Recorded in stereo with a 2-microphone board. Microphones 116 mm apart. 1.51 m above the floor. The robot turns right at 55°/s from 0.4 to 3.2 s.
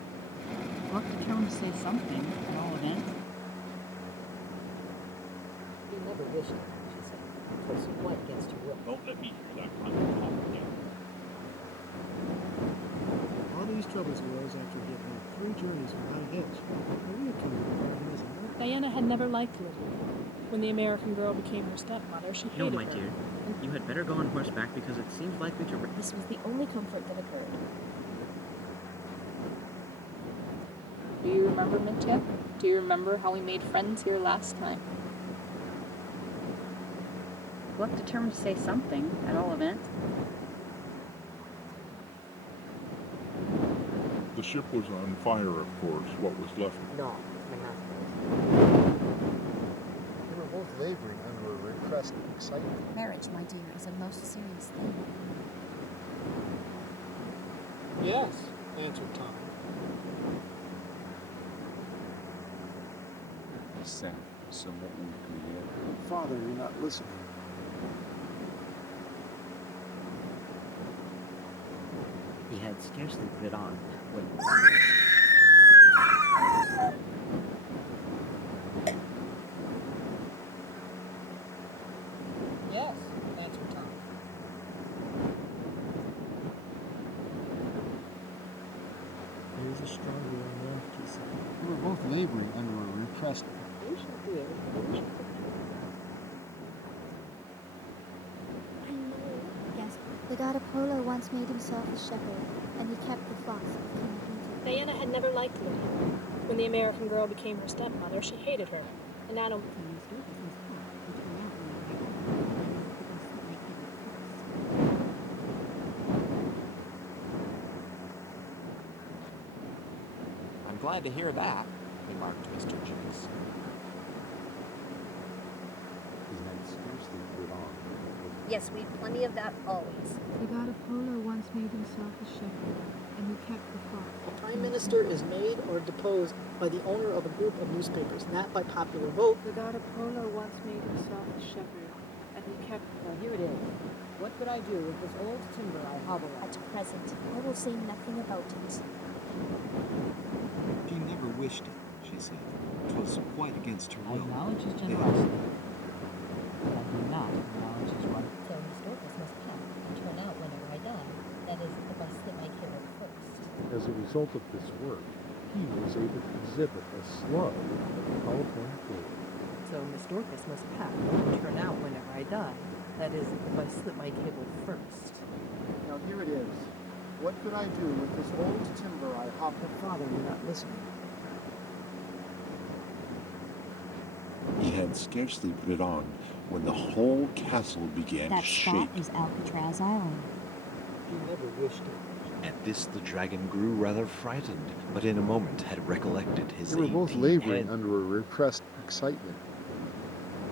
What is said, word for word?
Well, the terms say something at all events. You never wish it, she said, close quite against her will. Don't let me hear that kind of talk again. All these troubles arose after he had made three journeys without a hitch. Maria came to regard him as a mother. Diana had never liked Lydia. When the American girl became her stepmother, she hated her. No, my dear. You had better go on horseback because it seems likely to... This was the only comfort that occurred. Do you remember, Mintya? Do you remember how we made friends here last time? Well, determined to say something, at all events. The ship was on fire, of course, what was left. No, my husband. They were both laboring under a repressed excitement. Marriage, my dear, is a most serious thing. Yes, answered Tom. Father, you're not listening. He had scarcely put it on when... Yes, answered Tom. There's a stronger one left, he said. We were both laboring under a repressed... I know. Yes. The god Apollo once made himself a shepherd, and he kept the flocks of King Hector. Diana had never liked Lydia. When the American girl became her stepmother, she hated her. And Adam... I'm glad to hear that, remarked Mister Chase. Yes, we'd plenty of that always. The god Apollo once made himself a shepherd, and he kept the flock. A prime minister is made or deposed by the owner of a group of newspapers, not by popular vote. The god Apollo once made himself a shepherd, and he kept... Well, here it is. What could I do with this old timber I hobble at? At present, I will say nothing about it. He never wished it, she said. It was quite against her will. I acknowledge his generosity. But I do not acknowledge his right. So Miss Dorcas must come and turn out whenever I die. That is, if I slip my carrot first. As a result of this work, he was able to exhibit a slow but powerful forward. So Miss Dorcas must pack and turn out whenever I die. That is, if I slip my cable first. Now here it is. What could I do with this old timber I hopped? But Father, you're not listening. He had scarcely put it on when the whole castle began that to shake. That spot is Alcatraz Island. He never wished it. At this, the dragon grew rather frightened, but in a moment had recollected his. They were both laboring head. under a repressed excitement.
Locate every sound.
0.9 s a woman speaking: straight ahead; by 3.1 s 120° left
5.9 s a man speaking: 55° right (ahead or behind)
8.8 s a man speaking: 65° right (ahead or behind)
13.5 s a man speaking: 65° left (ahead or behind)
18.6 s a woman speaking: 50° right (ahead or behind)
22.6 s a man speaking: 10° right (ahead or behind)
26.0 s a woman speaking: 60° right (ahead or behind)
31.2 s a woman speaking: 55° right (ahead or behind)
37.8 s a woman speaking: 10° right (ahead or behind)
44.3 s a man speaking: 65° left (ahead or behind)
46.9 s a man speaking: 20° right (ahead or behind)
50.3 s a man speaking: 35° right (ahead or behind)
52.9 s a woman speaking: 30° left (ahead or behind)
58.0 s a man speaking: 55° right (ahead or behind)
63.8 s a man speaking: 40° left (ahead or behind)
65.9 s a man speaking: 35° left (ahead or behind)
72.5 s a man speaking: 10° left (ahead or behind)
74.4 s a scream: 30° right (ahead or behind)
78.9 s dripping: 80° left
82.7 s a man speaking: 50° right (ahead or behind)
89.6 s a man speaking: 85° left
91.6 s a man speaking: 55° left (ahead or behind)
93.8 s a woman speaking: 65° left (ahead or behind)
98.8 s a woman speaking: 80° right
100.3 s a woman speaking: 35° right (ahead or behind)
104.7 s a woman speaking: 60° left (ahead or behind)
109.7 s a woman speaking: 85° left
120.7 s a man speaking: 55° left (ahead or behind)
126.3 s a man speaking: 35° left (ahead or behind)
128.5 s a woman speaking: 10° left (ahead or behind)
130.4 s a woman speaking: centre (ahead or behind)
134.3 s a man speaking: 45° right (ahead or behind)
139.4 s a woman speaking: 10° left (ahead or behind)
143.0 s a man speaking: 50° left (ahead or behind)
146.4 s a woman speaking: 40° left (ahead or behind)
150.9 s a man speaking: 90° left
154.1 s a man speaking: 45° left (ahead or behind)
158.4 s a woman speaking: 55° left (ahead or behind)
163.7 s a man speaking: 40° left (ahead or behind)
169.7 s a woman speaking: 20° right (ahead or behind)
175.8 s a man speaking: 35° right (ahead or behind)
179.6 s a man speaking: 30° left (ahead or behind)
184.6 s a man speaking: 75° left (ahead or behind)
188.3 s a woman speaking: 75° left (ahead or behind)
191.1 s a man speaking: 90° right
192.4 s a man speaking: 10° right (ahead or behind)
196.7 s a man speaking: 35° left (ahead or behind)